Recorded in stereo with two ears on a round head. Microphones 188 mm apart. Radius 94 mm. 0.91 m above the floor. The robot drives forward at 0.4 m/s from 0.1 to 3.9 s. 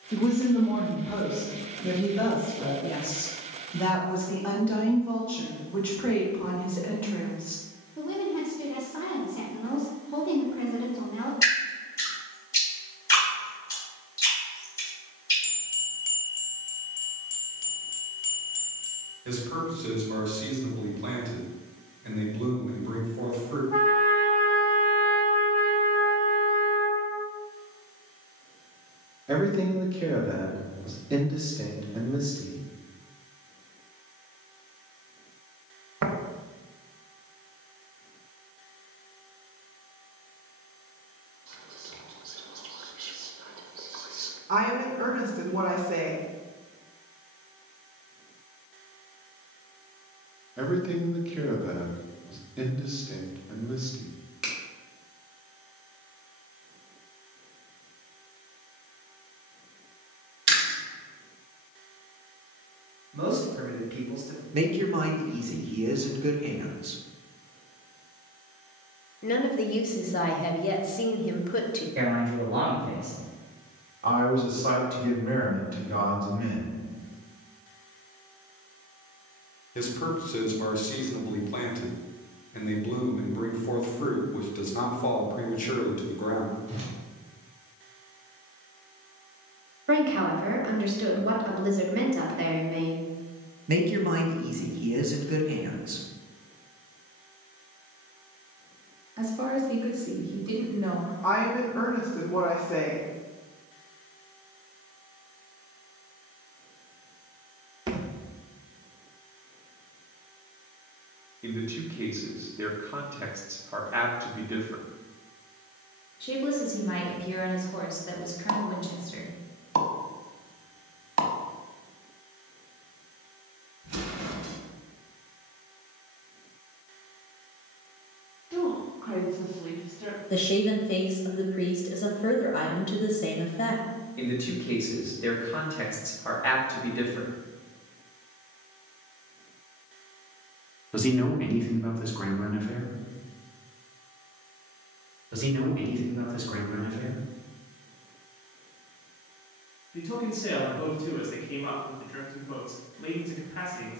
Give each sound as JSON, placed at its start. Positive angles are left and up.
{"t": 0.1, "sound": "a woman speaking", "side_deg": 15, "distance_m": 0.5}
{"t": 2.8, "sound": "a woman speaking", "side_deg": 10, "distance_m": 0.8}
{"t": 8.0, "sound": "a woman speaking", "side_deg": 20, "distance_m": 0.7}
{"t": 11.4, "sound": "dripping", "side_deg": 15, "distance_m": 1.9}
{"t": 15.4, "sound": "a bell", "side_deg": 40, "distance_m": 0.6}
{"t": 19.2, "sound": "a man speaking", "side_deg": -60, "distance_m": 1.4}
{"t": 23.7, "sound": "a trumpet", "side_deg": -10, "distance_m": 1.6}
{"t": 29.3, "sound": "a man speaking", "side_deg": -20, "distance_m": 1.4}
{"t": 36.0, "sound": "tapping", "side_deg": -80, "distance_m": 0.7}
{"t": 41.5, "sound": "whispering", "side_deg": -70, "distance_m": 0.7}
{"t": 44.5, "sound": "a woman speaking", "side_deg": -45, "distance_m": 0.9}
{"t": 50.6, "sound": "a man speaking", "side_deg": -5, "distance_m": 0.7}
{"t": 54.4, "sound": "a finger snap", "side_deg": -5, "distance_m": 1.1}
{"t": 60.5, "sound": "chewing", "side_deg": -60, "distance_m": 1.1}
{"t": 63.1, "sound": "a man speaking", "side_deg": -55, "distance_m": 1.5}
{"t": 64.5, "sound": "a woman speaking", "side_deg": -30, "distance_m": 0.6}
{"t": 69.2, "sound": "a woman speaking", "side_deg": 40, "distance_m": 0.6}
{"t": 72.0, "sound": "a man speaking", "side_deg": -45, "distance_m": 1.5}
{"t": 74.0, "sound": "a man speaking", "side_deg": -40, "distance_m": 1.6}
{"t": 79.8, "sound": "a man speaking", "side_deg": 40, "distance_m": 0.7}
{"t": 86.7, "sound": "a whoosh", "side_deg": -30, "distance_m": 1.4}
{"t": 89.9, "sound": "a woman speaking", "side_deg": -55, "distance_m": 1.1}
{"t": 93.7, "sound": "a woman speaking", "side_deg": -45, "distance_m": 0.7}
{"t": 99.2, "sound": "a woman speaking", "side_deg": -20, "distance_m": 1.0}
{"t": 101.2, "sound": "a woman speaking", "side_deg": 10, "distance_m": 0.6}
{"t": 107.9, "sound": "a thud", "side_deg": -20, "distance_m": 0.5}
{"t": 111.4, "sound": "a man speaking", "side_deg": -10, "distance_m": 0.7}
{"t": 116.2, "sound": "a woman speaking", "side_deg": 25, "distance_m": 1.4}
{"t": 118.5, "sound": "a pop", "side_deg": -70, "distance_m": 0.7}
{"t": 123.8, "sound": "an explosion", "side_deg": -85, "distance_m": 1.1}
{"t": 128.5, "sound": "a woman speaking", "side_deg": -10, "distance_m": 1.1}
{"t": 130.3, "sound": "a woman speaking", "side_deg": 40, "distance_m": 0.6}
{"t": 134.2, "sound": "a man speaking", "side_deg": 10, "distance_m": 1.2}
{"t": 140.9, "sound": "a man speaking", "side_deg": 5, "distance_m": 0.7}
{"t": 145.3, "sound": "a man speaking", "side_deg": -55, "distance_m": 1.4}
{"t": 149.9, "sound": "a man speaking", "side_deg": 50, "distance_m": 0.8}